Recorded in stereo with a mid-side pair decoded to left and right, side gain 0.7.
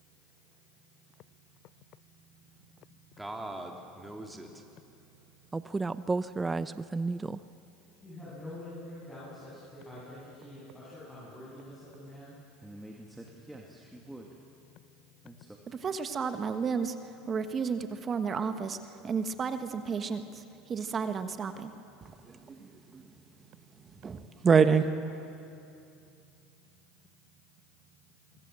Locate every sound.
3.2 s a man speaking: 5° right, 3.5 m
5.5 s a woman speaking: 15° right, 0.6 m
8.0 s a woman speaking: 15° left, 9.5 m
12.6 s a man speaking: 5° right, 2.5 m
15.7 s a woman speaking: 30° right, 1.3 m
22.0 s writing: 25° right, 1.2 m